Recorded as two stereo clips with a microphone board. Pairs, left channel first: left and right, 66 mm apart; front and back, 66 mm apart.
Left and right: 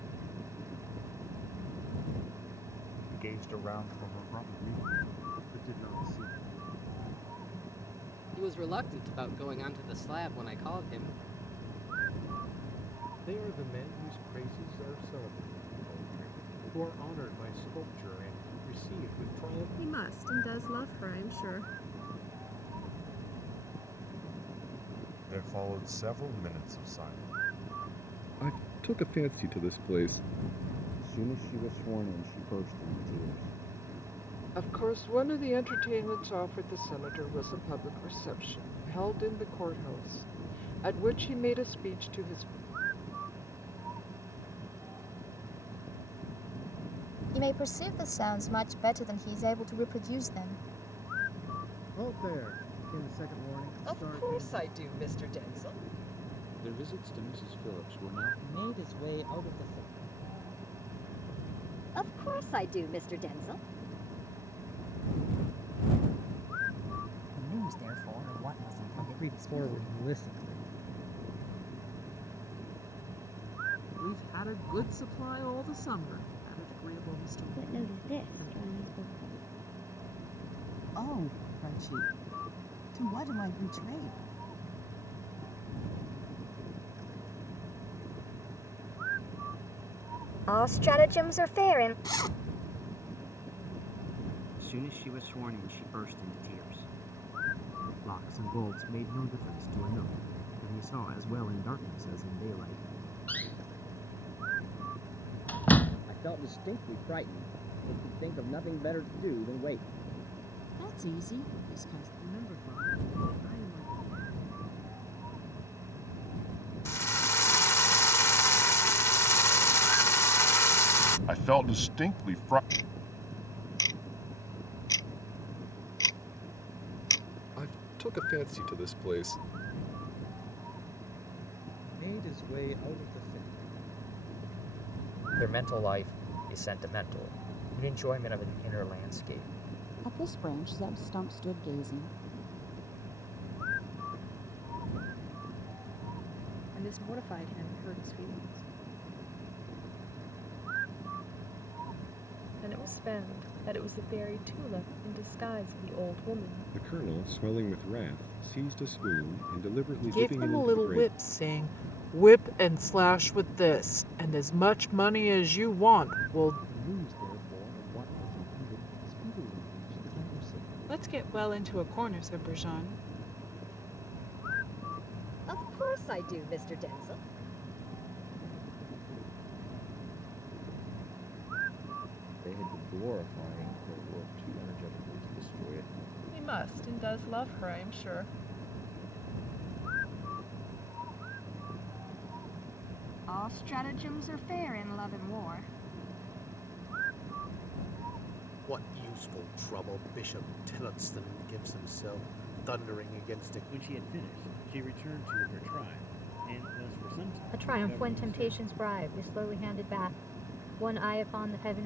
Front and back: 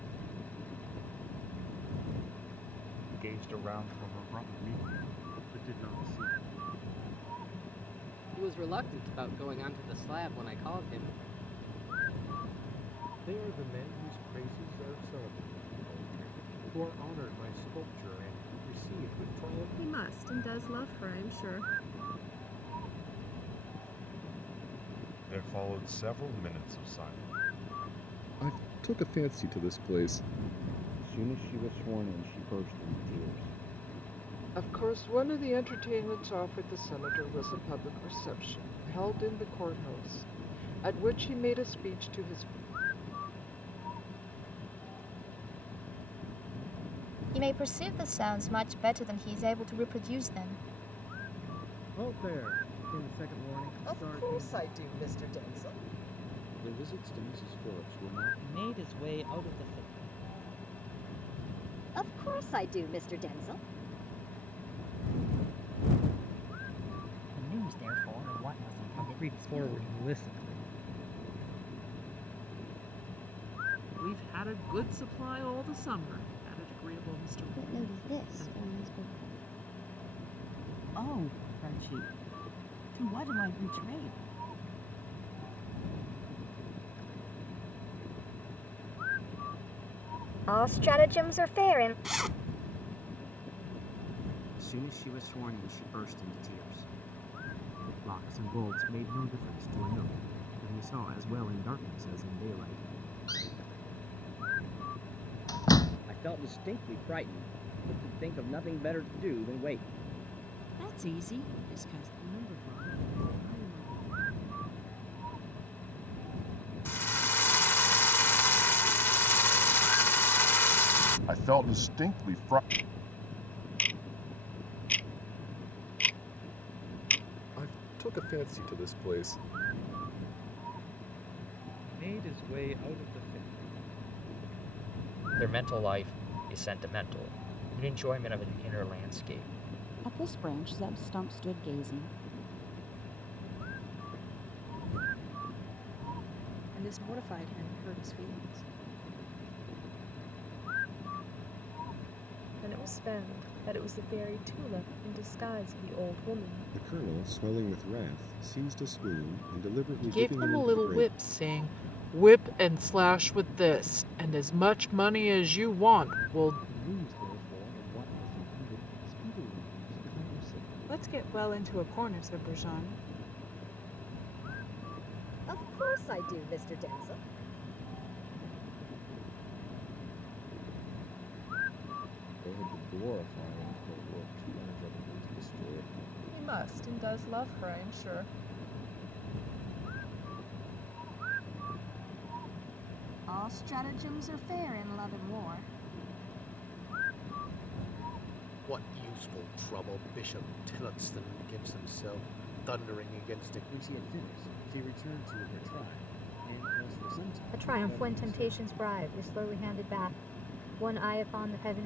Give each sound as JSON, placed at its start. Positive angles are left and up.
{"t": 3.1, "sound": "a man speaking", "azimuth_deg": 150}
{"t": 8.4, "sound": "a man speaking", "azimuth_deg": 180}
{"t": 13.2, "sound": "a man speaking", "azimuth_deg": 145}
{"t": 19.8, "sound": "a woman speaking", "azimuth_deg": 45}
{"t": 25.3, "sound": "a man speaking", "azimuth_deg": -70}
{"t": 28.4, "sound": "a man speaking", "azimuth_deg": 30}
{"t": 31.0, "sound": "a man speaking", "azimuth_deg": 125}
{"t": 34.5, "sound": "a woman speaking", "azimuth_deg": 45}
{"t": 47.3, "sound": "a woman speaking", "azimuth_deg": 105}
{"t": 52.0, "sound": "a man speaking", "azimuth_deg": 60}
{"t": 53.9, "sound": "a woman speaking", "azimuth_deg": 10}
{"t": 56.6, "sound": "a man speaking", "azimuth_deg": 15}
{"t": 58.4, "sound": "a man speaking", "azimuth_deg": 75}
{"t": 62.0, "sound": "a woman speaking", "azimuth_deg": 50}
{"t": 67.4, "sound": "a man speaking", "azimuth_deg": -110}
{"t": 69.0, "sound": "a man speaking", "azimuth_deg": 75}
{"t": 74.0, "sound": "a woman speaking", "azimuth_deg": 105}
{"t": 77.6, "sound": "a woman speaking", "azimuth_deg": 30}
{"t": 81.0, "sound": "a woman speaking", "azimuth_deg": 60}
{"t": 90.5, "sound": "a woman speaking", "azimuth_deg": 50}
{"t": 92.0, "sound": "a zipper", "azimuth_deg": 95}
{"t": 94.6, "sound": "a man speaking", "azimuth_deg": -35}
{"t": 98.0, "sound": "a man speaking", "azimuth_deg": 135}
{"t": 103.3, "sound": "a door slam", "azimuth_deg": 25}
{"t": 106.1, "sound": "a man speaking", "azimuth_deg": 85}
{"t": 110.8, "sound": "a woman speaking", "azimuth_deg": 85}
{"t": 112.2, "sound": "a man speaking", "azimuth_deg": 165}
{"t": 116.8, "sound": "a drill", "azimuth_deg": 50}
{"t": 121.3, "sound": "a man speaking", "azimuth_deg": -175}
{"t": 122.7, "sound": "ticking", "azimuth_deg": 70}
{"t": 127.6, "sound": "a man speaking", "azimuth_deg": 10}
{"t": 131.8, "sound": "a man speaking", "azimuth_deg": 115}
{"t": 135.4, "sound": "a man speaking", "azimuth_deg": 105}
{"t": 140.0, "sound": "a woman speaking", "azimuth_deg": 75}
{"t": 146.7, "sound": "a woman speaking", "azimuth_deg": 90}
{"t": 152.6, "sound": "a woman speaking", "azimuth_deg": -140}
{"t": 156.7, "sound": "a man speaking", "azimuth_deg": 160}
{"t": 160.0, "sound": "a woman speaking", "azimuth_deg": 115}
{"t": 166.7, "sound": "a man speaking", "azimuth_deg": 10}
{"t": 170.9, "sound": "a woman speaking", "azimuth_deg": -10}
{"t": 175.5, "sound": "a woman speaking", "azimuth_deg": 15}
{"t": 182.4, "sound": "a man speaking", "azimuth_deg": -15}
{"t": 186.3, "sound": "a woman speaking", "azimuth_deg": 160}
{"t": 193.3, "sound": "a woman speaking", "azimuth_deg": 160}
{"t": 198.7, "sound": "a man speaking", "azimuth_deg": 50}
{"t": 203.7, "sound": "a man speaking", "azimuth_deg": -25}
{"t": 207.5, "sound": "a woman speaking", "azimuth_deg": -140}